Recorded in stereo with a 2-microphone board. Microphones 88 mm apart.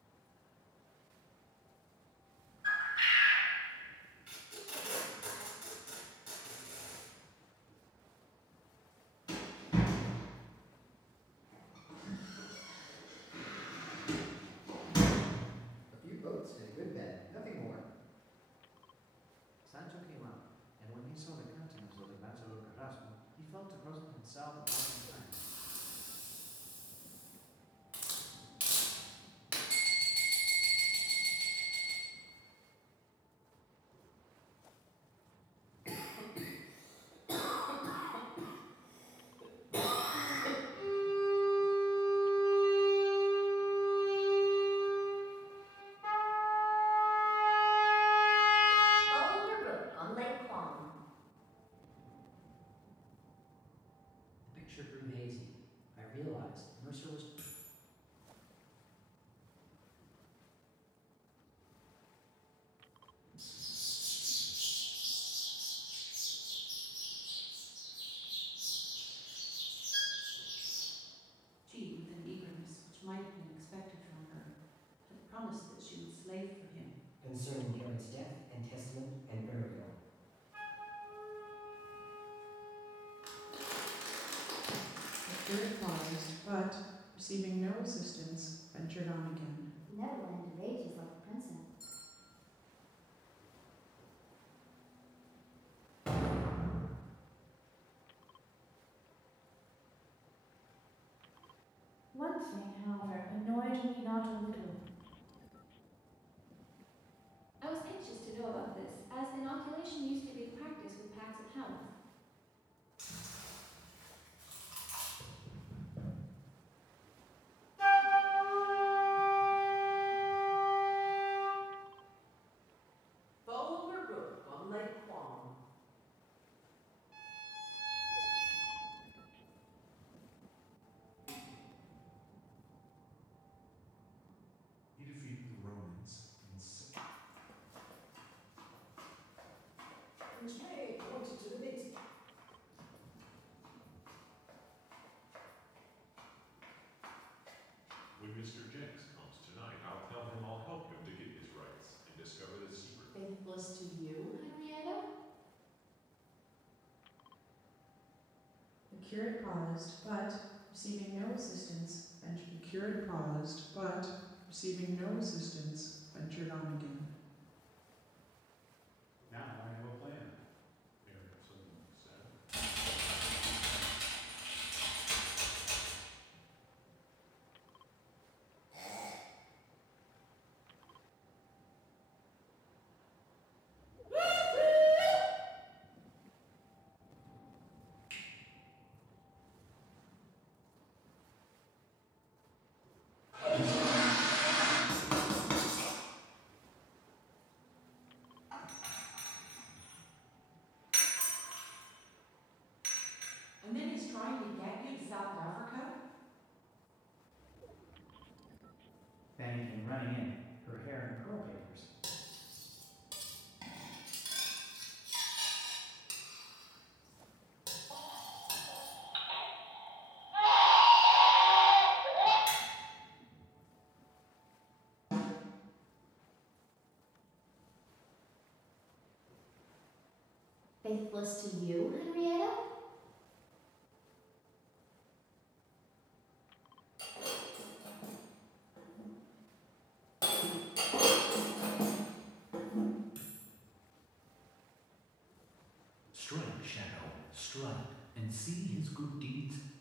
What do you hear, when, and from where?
2.6 s a bird: 60° right (ahead or behind), 0.7 m
4.3 s tape being pulled: 15° right (ahead or behind), 1.0 m
9.3 s a rattle: 55° left (ahead or behind), 1.4 m
15.9 s a man speaking: 35° left (ahead or behind), 1.2 m
19.7 s a man speaking: 10° right (ahead or behind), 0.7 m
24.7 s a hiss: 20° right (ahead or behind), 0.9 m
29.7 s tapping: 15° right (ahead or behind), 2.0 m
35.9 s a cough: 20° left (ahead or behind), 1.2 m
40.7 s a violin: 65° left (ahead or behind), 0.8 m
46.0 s a trumpet: 20° left (ahead or behind), 1.5 m
49.1 s a woman speaking: 10° right (ahead or behind), 1.9 m
54.5 s a man speaking: 5° left (ahead or behind), 0.9 m
57.4 s a dropped coin: 10° left (ahead or behind), 1.5 m
63.4 s a bird: 10° right (ahead or behind), 1.8 m
69.9 s a violin: 20° left (ahead or behind), 0.5 m
71.7 s a woman speaking: centre (ahead or behind), 1.6 m
77.2 s a man speaking: 40° left (ahead or behind), 1.8 m
80.5 s a flute: 25° right (ahead or behind), 1.4 m
83.2 s crumpling: 25° right (ahead or behind), 0.9 m
85.3 s a woman speaking: 10° right (ahead or behind), 0.8 m
89.9 s a woman speaking: 30° right (ahead or behind), 0.8 m
91.8 s a bell: 75° right (ahead or behind), 1.1 m
96.1 s an explosion: 10° left (ahead or behind), 0.6 m
102.1 s a woman speaking: 20° left (ahead or behind), 0.7 m
107.6 s a woman speaking: 20° right (ahead or behind), 1.3 m
113.0 s chewing: 10° right (ahead or behind), 1.5 m
115.2 s knocking: 30° right (ahead or behind), 1.0 m
117.8 s a flute: 15° left (ahead or behind), 2.0 m
123.5 s a woman speaking: 30° left (ahead or behind), 1.8 m
127.1 s a violin: 10° right (ahead or behind), 0.7 m
131.3 s dishes clattering: 25° left (ahead or behind), 0.8 m
135.0 s a man speaking: 25° left (ahead or behind), 1.0 m
136.9 s running footsteps: 25° right (ahead or behind), 0.6 m; by 141.1 s 30° right (ahead or behind), 2.5 m
140.3 s a man speaking: 55° left (ahead or behind), 1.8 m
141.9 s running footsteps: 65° right (ahead or behind), 1.1 m; by 148.1 s 10° left (ahead or behind), 3 m
148.2 s a man speaking: 15° left (ahead or behind), 0.9 m
153.1 s a woman speaking: 10° left (ahead or behind), 1.2 m
158.9 s a woman speaking: 5° right (ahead or behind), 1.6 m
162.5 s a woman speaking: centre (ahead or behind), 0.7 m
169.3 s a man speaking: 30° left (ahead or behind), 1.0 m
172.5 s typing on a keyboard: 5° right (ahead or behind), 1.3 m
178.7 s a squeak: 85° left, 1.9 m
184.1 s a scream: 20° right (ahead or behind), 0.7 m
188.1 s a finger snap: 25° right (ahead or behind), 1.2 m
193.3 s a toilet flushing: 40° right (ahead or behind), 1.3 m
194.9 s writing: 15° left (ahead or behind), 0.9 m
198.5 s a doorbell: 15° right (ahead or behind), 1.8 m
203.6 s a woman speaking: 20° right (ahead or behind), 1.5 m
209.4 s a man speaking: 45° left (ahead or behind), 1.3 m
212.0 s cutlery clinking: 55° right (ahead or behind), 0.8 m
217.9 s a baby crying: 50° right (ahead or behind), 0.8 m
222.5 s breaking glass: 55° left (ahead or behind), 1.2 m
225.1 s a snare drum: 45° left (ahead or behind), 1.0 m
230.8 s a woman speaking: 20° right (ahead or behind), 0.8 m
237.0 s breaking glass: 55° left (ahead or behind), 1.0 m
240.8 s breaking glass: 50° left (ahead or behind), 1.3 m
243.2 s a dropped coin: 60° right (ahead or behind), 0.9 m
246.1 s a man speaking: 10° left (ahead or behind), 0.7 m